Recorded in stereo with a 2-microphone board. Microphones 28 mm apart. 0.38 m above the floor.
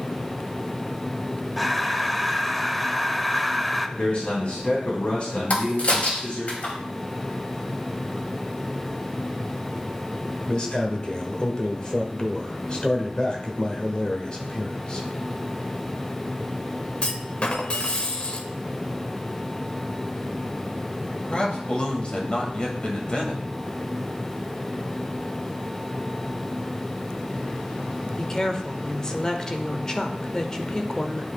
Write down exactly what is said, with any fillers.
There's not a speck of rust on needle and scissor. Miss Abigail, opening the front door, started back at my hilarious appearance. Perhaps balloons had not yet been invented. Be careful in selecting your chuck that you pick one that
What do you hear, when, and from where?
1.6 s breathing: 5° left (ahead or behind), 0.5 m
4.0 s a man speaking: 55° left (ahead or behind), 3 m
5.5 s a crack: 55° left (ahead or behind), 2.5 m
10.5 s a man speaking: 30° left (ahead or behind), 1.0 m
17.0 s a clunk: 40° left (ahead or behind), 0.8 m
21.3 s a man speaking: 35° left (ahead or behind), 1.6 m
28.2 s a woman speaking: 20° left (ahead or behind), 0.8 m